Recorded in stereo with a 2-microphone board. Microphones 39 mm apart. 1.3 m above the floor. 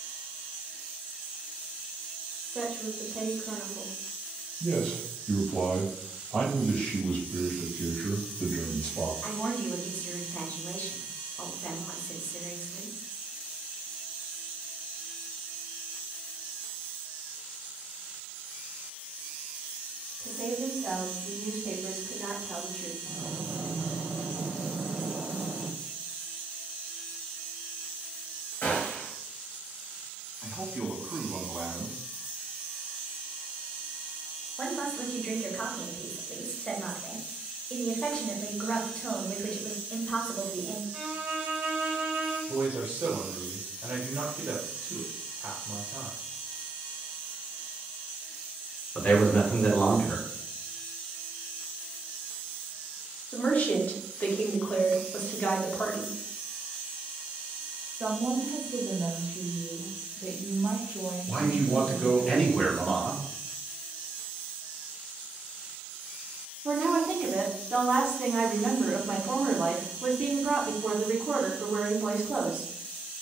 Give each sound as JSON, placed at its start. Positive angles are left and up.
{"t": 2.5, "sound": "a woman speaking", "side_deg": -5, "distance_m": 0.7}
{"t": 4.6, "sound": "a man speaking", "side_deg": 30, "distance_m": 1.1}
{"t": 9.2, "sound": "a woman speaking", "side_deg": 50, "distance_m": 0.8}
{"t": 20.2, "sound": "a woman speaking", "side_deg": 10, "distance_m": 1.0}
{"t": 23.0, "sound": "breathing", "side_deg": -30, "distance_m": 1.3}
{"t": 28.6, "sound": "a gunshot", "side_deg": 55, "distance_m": 0.9}
{"t": 30.4, "sound": "a man speaking", "side_deg": -50, "distance_m": 1.2}
{"t": 34.6, "sound": "a woman speaking", "side_deg": 25, "distance_m": 0.7}
{"t": 40.9, "sound": "a violin", "side_deg": -35, "distance_m": 1.1}
{"t": 42.5, "sound": "a man speaking", "side_deg": -45, "distance_m": 0.9}
{"t": 49.0, "sound": "a man speaking", "side_deg": 40, "distance_m": 0.8}
{"t": 53.3, "sound": "a woman speaking", "side_deg": 45, "distance_m": 0.7}
{"t": 58.0, "sound": "a woman speaking", "side_deg": -70, "distance_m": 0.8}
{"t": 61.3, "sound": "a man speaking", "side_deg": 10, "distance_m": 0.9}
{"t": 66.7, "sound": "a woman speaking", "side_deg": -55, "distance_m": 0.7}